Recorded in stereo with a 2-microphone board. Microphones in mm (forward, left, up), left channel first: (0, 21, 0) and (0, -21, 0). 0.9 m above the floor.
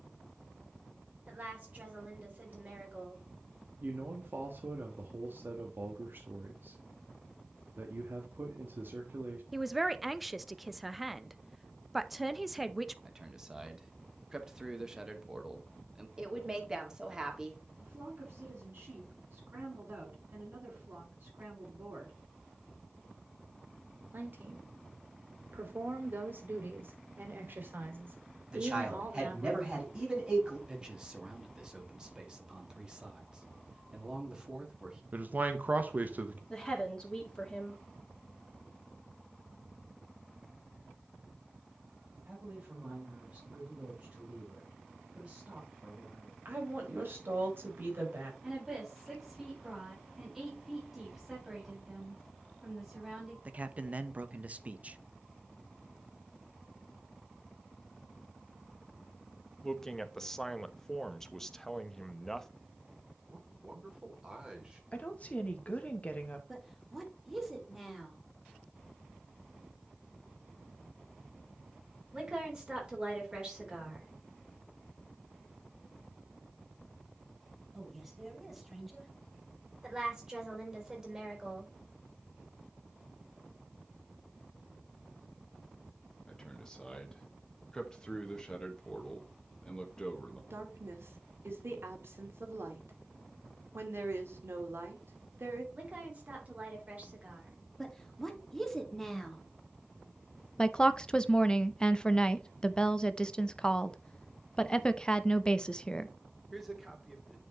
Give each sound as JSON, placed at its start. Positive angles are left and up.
{"t": 1.3, "sound": "a woman speaking", "side_deg": -40, "distance_m": 4.5}
{"t": 3.8, "sound": "a man speaking", "side_deg": -60, "distance_m": 1.2}
{"t": 9.5, "sound": "a man speaking", "side_deg": 0, "distance_m": 0.6}
{"t": 13.1, "sound": "a man speaking", "side_deg": -15, "distance_m": 1.2}
{"t": 16.2, "sound": "a woman speaking", "side_deg": -15, "distance_m": 2.0}
{"t": 17.8, "sound": "a woman speaking", "side_deg": -60, "distance_m": 6.5}
{"t": 24.1, "sound": "a woman speaking", "side_deg": -55, "distance_m": 2.0}
{"t": 28.5, "sound": "a man speaking", "side_deg": -25, "distance_m": 6.0}
{"t": 30.7, "sound": "a man speaking", "side_deg": -20, "distance_m": 2.0}
{"t": 35.1, "sound": "a man speaking", "side_deg": -45, "distance_m": 0.9}
{"t": 36.5, "sound": "a woman speaking", "side_deg": 20, "distance_m": 1.9}
{"t": 42.2, "sound": "a woman speaking", "side_deg": -30, "distance_m": 4.0}
{"t": 46.5, "sound": "a woman speaking", "side_deg": -60, "distance_m": 4.0}
{"t": 48.4, "sound": "a woman speaking", "side_deg": -15, "distance_m": 4.0}
{"t": 53.5, "sound": "a man speaking", "side_deg": -35, "distance_m": 0.8}
{"t": 59.6, "sound": "a man speaking", "side_deg": 10, "distance_m": 0.7}
{"t": 63.3, "sound": "a man speaking", "side_deg": -20, "distance_m": 3.0}
{"t": 64.9, "sound": "a woman speaking", "side_deg": 35, "distance_m": 1.3}
{"t": 66.5, "sound": "a woman speaking", "side_deg": -5, "distance_m": 2.5}
{"t": 72.1, "sound": "a woman speaking", "side_deg": -25, "distance_m": 3.5}
{"t": 77.7, "sound": "a man speaking", "side_deg": 0, "distance_m": 3.0}
{"t": 79.8, "sound": "a woman speaking", "side_deg": -20, "distance_m": 4.0}
{"t": 86.3, "sound": "a man speaking", "side_deg": 15, "distance_m": 1.3}
{"t": 90.5, "sound": "a woman speaking", "side_deg": -80, "distance_m": 2.0}
{"t": 95.7, "sound": "a woman speaking", "side_deg": -40, "distance_m": 3.0}
{"t": 97.8, "sound": "a woman speaking", "side_deg": 10, "distance_m": 1.8}
{"t": 100.6, "sound": "a woman speaking", "side_deg": 20, "distance_m": 0.6}
{"t": 106.5, "sound": "a man speaking", "side_deg": 0, "distance_m": 2.0}